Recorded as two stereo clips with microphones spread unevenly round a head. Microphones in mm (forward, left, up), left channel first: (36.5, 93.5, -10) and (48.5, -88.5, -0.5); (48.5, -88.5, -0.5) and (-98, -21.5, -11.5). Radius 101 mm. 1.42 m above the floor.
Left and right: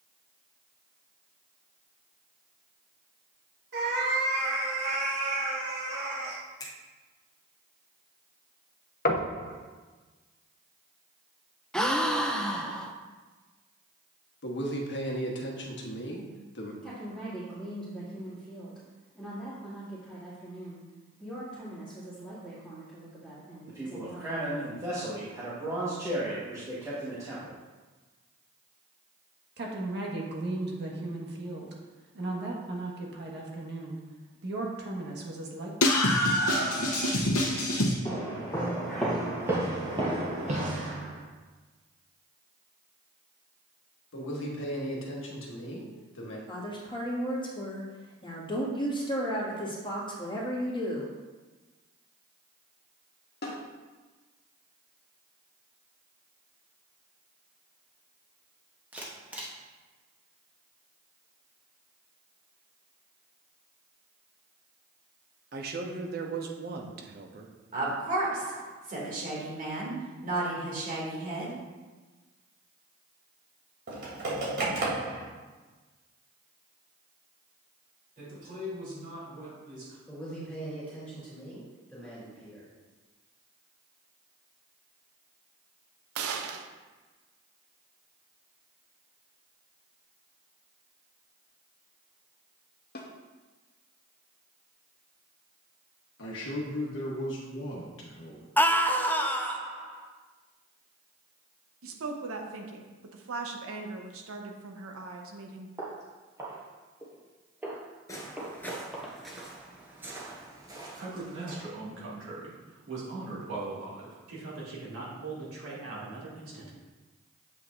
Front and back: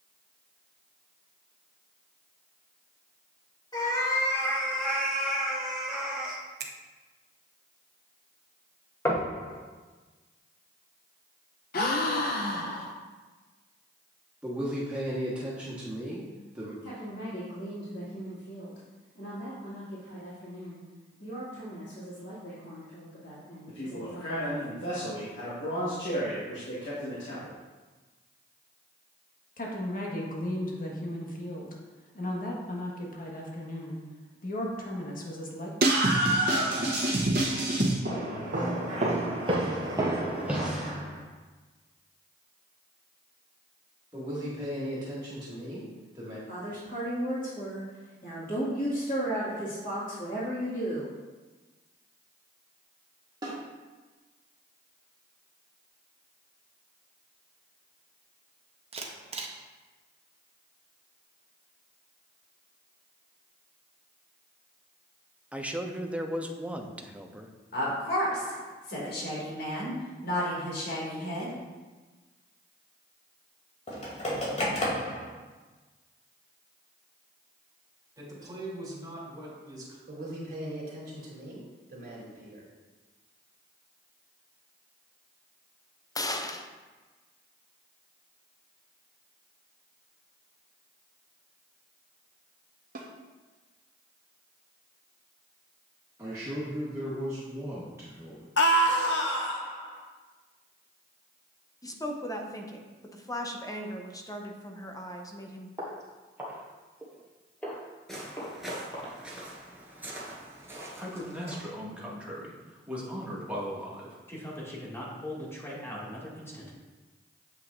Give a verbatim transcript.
But will he pay any attention to me? The... Captain Ragged gleamed the human field, and on that monocular Pride afternoon, the orc terminus was as likely a corner to look about in. The people of Cranon and Thessaly had a bronze chariot which they kept in a temple. Captain Ragged gleamed the human field, and on that unoccupied afternoon, the orc terminus was as likely. But will he pay any attention to me? The man. Father's parting words were, "Now don't you stir out of this box, whatever you do." I showed her there was one to help her. Of course, said the Shaggy Man, nodding his shaggy head. That the plague was not what is... But will he pay any attention to me? Demanded Peter. I showed her there was one to help. Ah! He spoke without thinking, but the flash of anger which started from her eyes made him... Hypermnestra, on the contrary, was honored while alive. She felt that she could not hold the tray out another instant.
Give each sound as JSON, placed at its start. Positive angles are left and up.
{"t": 3.7, "sound": "a cat meowing", "azimuth_deg": -85, "distance_m": 1.7}
{"t": 6.6, "sound": "a finger snap", "azimuth_deg": 165, "distance_m": 0.7}
{"t": 9.1, "sound": "knocking", "azimuth_deg": 55, "distance_m": 1.0}
{"t": 11.7, "sound": "a gasp", "azimuth_deg": 5, "distance_m": 0.6}
{"t": 14.4, "sound": "a man speaking", "azimuth_deg": 70, "distance_m": 1.2}
{"t": 16.8, "sound": "a woman speaking", "azimuth_deg": 5, "distance_m": 2.0}
{"t": 23.7, "sound": "a man speaking", "azimuth_deg": -10, "distance_m": 1.4}
{"t": 29.6, "sound": "a woman speaking", "azimuth_deg": -60, "distance_m": 1.5}
{"t": 35.8, "sound": "a scream", "azimuth_deg": 110, "distance_m": 0.8}
{"t": 38.0, "sound": "footsteps", "azimuth_deg": 165, "distance_m": 2.5}
{"t": 44.1, "sound": "a man speaking", "azimuth_deg": 85, "distance_m": 1.5}
{"t": 46.5, "sound": "a woman speaking", "azimuth_deg": 30, "distance_m": 1.9}
{"t": 53.4, "sound": "a snare drum", "azimuth_deg": 90, "distance_m": 1.2}
{"t": 58.9, "sound": "a camera shutter", "azimuth_deg": -165, "distance_m": 0.9}
{"t": 65.5, "sound": "a man speaking", "azimuth_deg": -125, "distance_m": 0.7}
{"t": 67.7, "sound": "a woman speaking", "azimuth_deg": -45, "distance_m": 2.5}
{"t": 73.9, "sound": "typing on a keyboard", "azimuth_deg": -65, "distance_m": 2.5}
{"t": 78.2, "sound": "a man speaking", "azimuth_deg": -140, "distance_m": 3.0}
{"t": 80.1, "sound": "a man speaking", "azimuth_deg": 180, "distance_m": 3.0}
{"t": 86.2, "sound": "a gunshot", "azimuth_deg": -95, "distance_m": 0.6}
{"t": 93.0, "sound": "a snare drum", "azimuth_deg": 125, "distance_m": 0.7}
{"t": 96.2, "sound": "a man speaking", "azimuth_deg": 75, "distance_m": 1.1}
{"t": 98.6, "sound": "a scream", "azimuth_deg": 15, "distance_m": 0.8}
{"t": 101.8, "sound": "a woman speaking", "azimuth_deg": -95, "distance_m": 0.9}
{"t": 105.8, "sound": "footsteps", "azimuth_deg": -145, "distance_m": 1.7}
{"t": 108.1, "sound": "footsteps", "azimuth_deg": 45, "distance_m": 1.4}
{"t": 111.0, "sound": "a man speaking", "azimuth_deg": -120, "distance_m": 2.0}
{"t": 114.3, "sound": "a man speaking", "azimuth_deg": -100, "distance_m": 2.5}